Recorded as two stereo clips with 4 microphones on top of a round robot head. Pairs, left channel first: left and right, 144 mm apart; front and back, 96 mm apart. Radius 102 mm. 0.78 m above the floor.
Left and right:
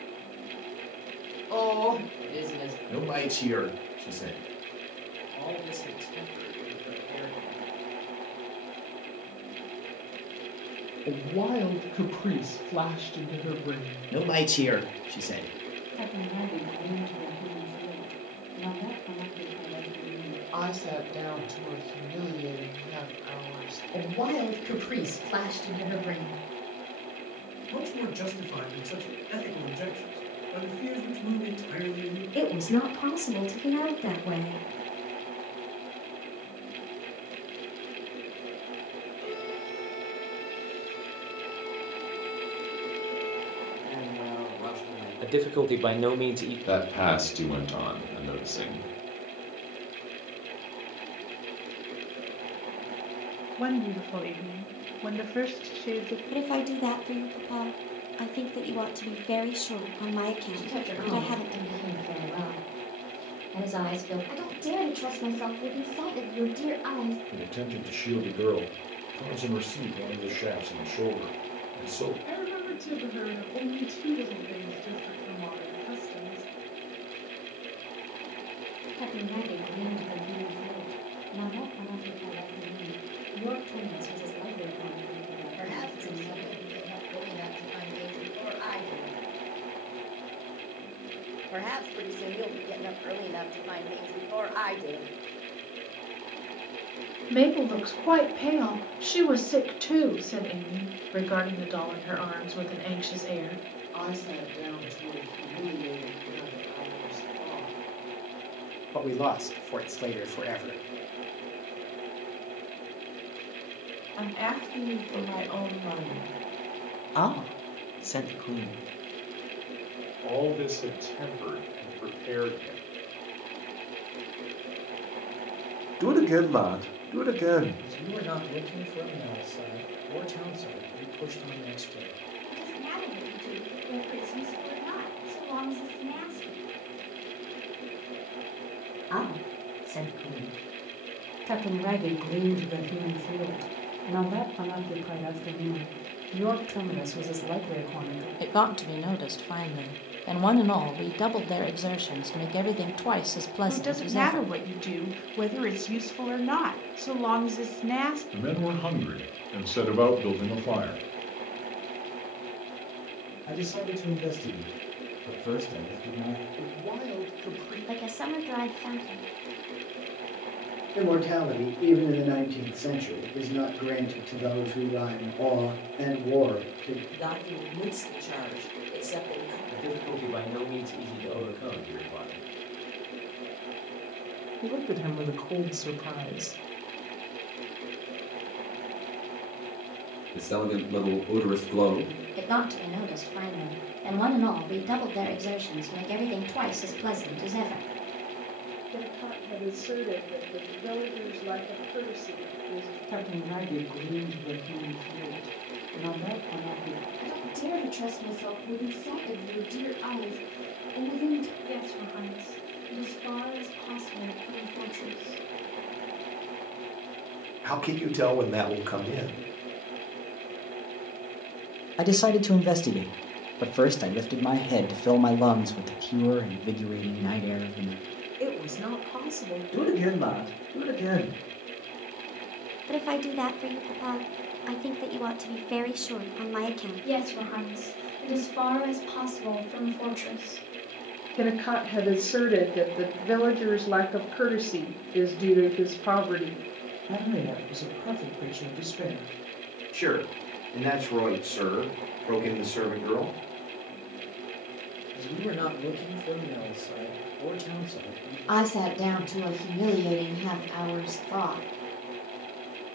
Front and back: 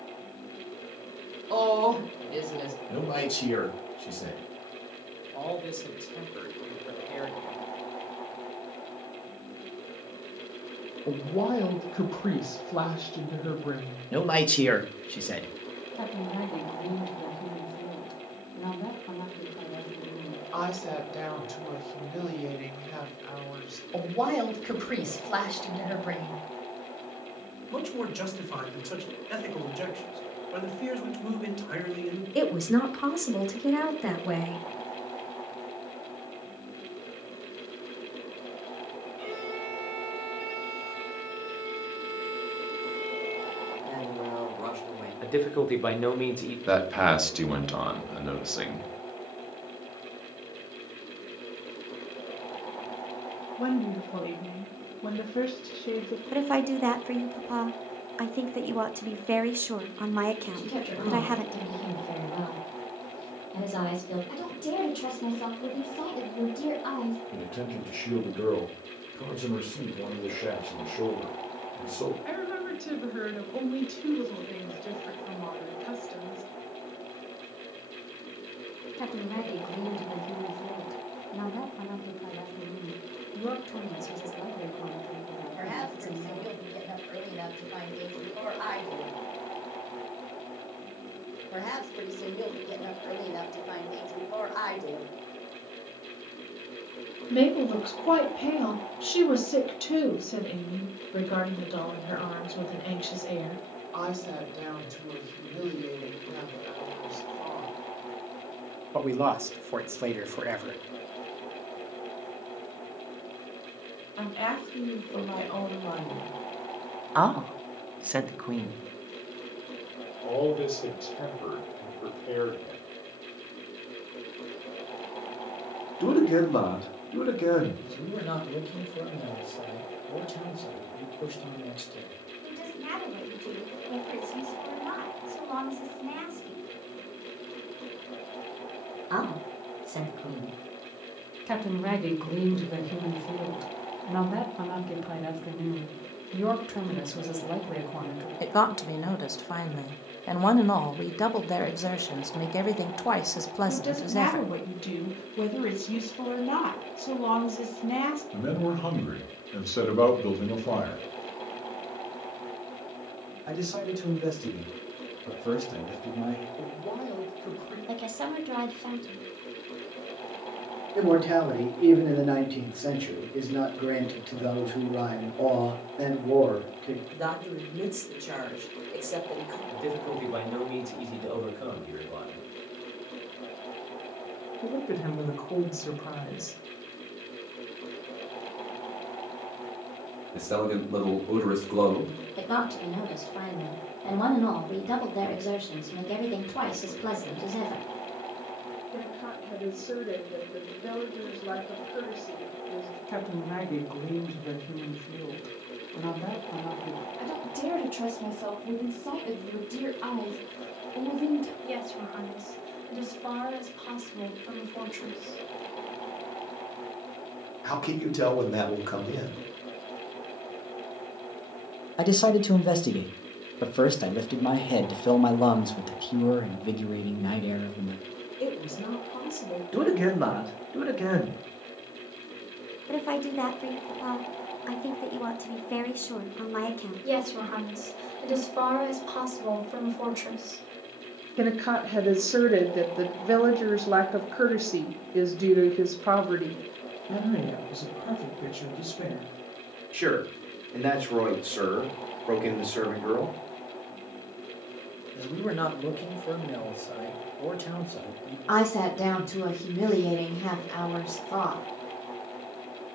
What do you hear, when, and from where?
1.5 s a woman speaking: 160° left, 0.9 m; by 2.8 s 145° left, 2.0 m
2.9 s a man speaking: 10° left, 1.6 m
5.3 s a man speaking: 80° left, 1.3 m
11.1 s a woman speaking: 50° left, 0.7 m
14.1 s a man speaking: 80° left, 0.8 m
15.9 s a woman speaking: 40° left, 1.1 m
20.5 s a woman speaking: 90° right, 0.9 m
23.9 s a woman speaking: 85° left, 1.7 m
27.7 s a man speaking: 95° left, 1.8 m
32.4 s a woman speaking: 90° left, 1.2 m
39.2 s a violin: 105° left, 2.5 m
43.9 s a man speaking: 120° left, 2.5 m
45.2 s a man speaking: 65° right, 0.6 m
46.7 s a man speaking: 100° left, 0.8 m
53.6 s a woman speaking: 5° left, 0.7 m
56.3 s a woman speaking: 120° left, 0.6 m
60.5 s a woman speaking: 15° left, 1.5 m
64.3 s a woman speaking: 10° right, 1.0 m
67.3 s a man speaking: 70° right, 0.8 m
72.2 s a woman speaking: 80° left, 1.4 m
79.0 s a woman speaking: 50° left, 1.2 m
85.5 s a woman speaking: 110° left, 3 m
91.5 s a woman speaking: 25° right, 0.8 m
97.3 s a woman speaking: 10° left, 1.3 m
103.9 s a woman speaking: 135° left, 1.9 m
108.9 s a man speaking: 140° left, 0.5 m
114.2 s a woman speaking: 35° left, 1.4 m
117.2 s a woman speaking: 110° left, 0.5 m
120.2 s a man speaking: 15° right, 1.5 m
126.0 s a man speaking: 20° right, 0.8 m
127.8 s a man speaking: 25° left, 1.4 m
132.4 s a woman speaking: 110° left, 2.5 m
139.1 s a woman speaking: 160° left, 0.8 m
141.5 s a woman speaking: 115° right, 0.9 m
148.4 s a woman speaking: 45° left, 0.6 m
153.7 s a woman speaking: 5° left, 0.9 m
158.3 s a man speaking: 15° left, 0.9 m
163.5 s a man speaking: 135° left, 2.5 m
166.6 s a woman speaking: 35° right, 1.4 m
167.9 s a woman speaking: 170° right, 0.7 m
170.9 s a man speaking: 150° left, 2 m
177.1 s a woman speaking: 120° left, 2.5 m
179.7 s a man speaking: 130° left, 2.5 m
184.6 s a woman speaking: 40° right, 0.7 m
190.3 s a man speaking: 125° left, 1.2 m
192.4 s a woman speaking: 60° right, 1.4 m
198.9 s a woman speaking: 80° right, 0.7 m
203.1 s a woman speaking: 50° left, 1.2 m
207.2 s a woman speaking: 115° left, 1.4 m
211.6 s a woman speaking: 100° left, 2 m
217.6 s a man speaking: 20° right, 1.0 m
222.0 s a man speaking: 30° left, 0.6 m
228.4 s a woman speaking: 15° right, 0.9 m
229.7 s a man speaking: 105° left, 0.8 m
232.9 s a woman speaking: 15° right, 0.6 m
237.0 s a woman speaking: 135° left, 1.7 m
241.4 s a woman speaking: 160° left, 0.5 m
247.1 s a woman speaking: 35° right, 1.1 m
249.9 s a man speaking: 110° left, 2 m
255.2 s a man speaking: 70° left, 1.1 m
258.5 s a woman speaking: 50° left, 1.1 m